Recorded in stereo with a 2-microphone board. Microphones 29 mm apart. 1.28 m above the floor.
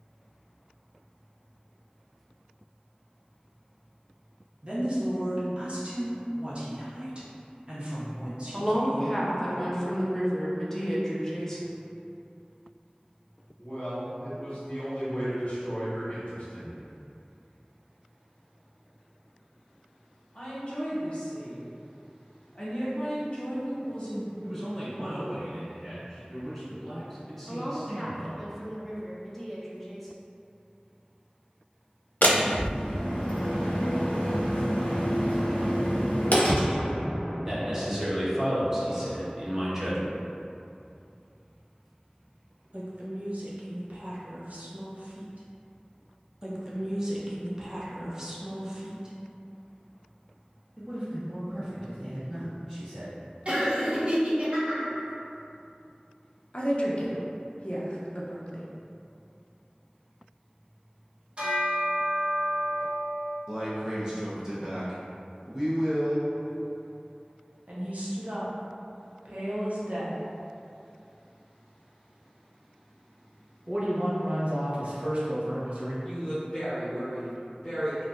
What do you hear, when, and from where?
4.6 s a woman speaking: 35° right (ahead or behind), 1.0 m
8.5 s a woman speaking: 15° left (ahead or behind), 0.6 m
13.6 s a man speaking: 45° left (ahead or behind), 1.2 m
20.4 s a woman speaking: 40° left (ahead or behind), 1.3 m
24.4 s a man speaking: 20° left (ahead or behind), 1.4 m
27.5 s a woman speaking: 5° left (ahead or behind), 0.8 m
32.2 s a door slam: 60° left (ahead or behind), 0.8 m
37.5 s a man speaking: 15° right (ahead or behind), 0.9 m
42.7 s a woman speaking: 60° right (ahead or behind), 0.7 m
46.4 s a woman speaking: 15° right (ahead or behind), 0.6 m
50.8 s a man speaking: 30° right (ahead or behind), 1.0 m
53.5 s laughter: 40° right (ahead or behind), 1.2 m
56.5 s a woman speaking: 40° left (ahead or behind), 0.5 m
61.4 s a bell: 40° right (ahead or behind), 1.0 m
63.5 s a man speaking: 15° right (ahead or behind), 0.7 m
67.7 s a woman speaking: 50° right (ahead or behind), 0.8 m
73.7 s a man speaking: 55° right (ahead or behind), 0.9 m
76.0 s a woman speaking: 35° left (ahead or behind), 0.7 m